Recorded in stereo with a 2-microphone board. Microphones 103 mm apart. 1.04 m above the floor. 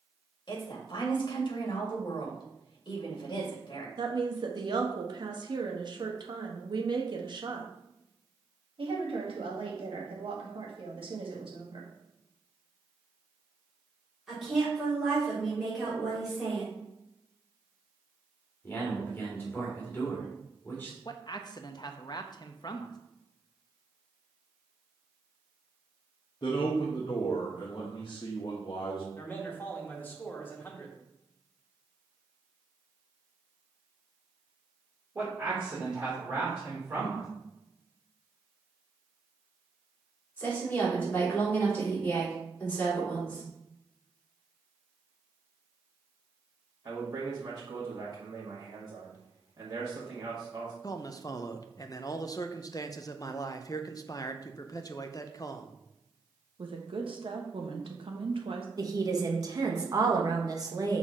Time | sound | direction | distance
0.5 | a woman speaking | 55° left (ahead or behind) | 2.0 m
4.0 | a woman speaking | 50° right (ahead or behind) | 1.1 m
8.8 | a woman speaking | 65° right (ahead or behind) | 2 m
14.3 | a woman speaking | centre (ahead or behind) | 3.5 m
18.6 | a man speaking | 20° left (ahead or behind) | 3 m
21.1 | a man speaking | 45° left (ahead or behind) | 0.7 m
26.4 | a man speaking | 50° left (ahead or behind) | 1.0 m
29.1 | a man speaking | 20° left (ahead or behind) | 1.6 m
35.1 | a man speaking | 20° right (ahead or behind) | 3 m
40.4 | a woman speaking | 15° left (ahead or behind) | 3.5 m
46.9 | a man speaking | 40° right (ahead or behind) | 1.6 m
50.8 | a man speaking | 40° left (ahead or behind) | 0.6 m
56.6 | a woman speaking | 65° right (ahead or behind) | 1.2 m
58.8 | a woman speaking | 40° right (ahead or behind) | 1.2 m